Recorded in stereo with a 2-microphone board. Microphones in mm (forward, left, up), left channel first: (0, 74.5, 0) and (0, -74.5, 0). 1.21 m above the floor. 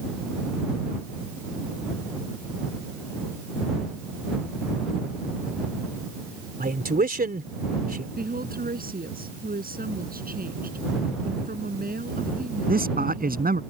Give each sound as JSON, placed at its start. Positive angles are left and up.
{"t": 6.6, "sound": "a man speaking", "side_deg": -80}
{"t": 8.2, "sound": "a woman speaking", "side_deg": -80}
{"t": 12.7, "sound": "a man speaking", "side_deg": -75}